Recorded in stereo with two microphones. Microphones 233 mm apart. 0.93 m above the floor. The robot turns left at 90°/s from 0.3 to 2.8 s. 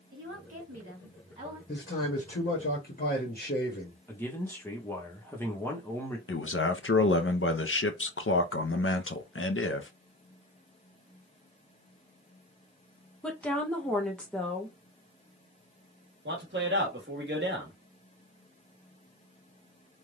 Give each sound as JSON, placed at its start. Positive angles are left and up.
{"t": 0.1, "sound": "a woman speaking", "azimuth_deg": -50, "distance_m": 1.7}
{"t": 1.7, "sound": "a man speaking", "azimuth_deg": 140, "distance_m": 1.0}
{"t": 4.1, "sound": "a man speaking", "side_deg": 10, "distance_m": 1.0}
{"t": 6.3, "sound": "a man speaking", "side_deg": 55, "distance_m": 0.5}
{"t": 13.2, "sound": "a woman speaking", "side_deg": 5, "distance_m": 0.8}
{"t": 16.2, "sound": "a man speaking", "side_deg": -45, "distance_m": 1.3}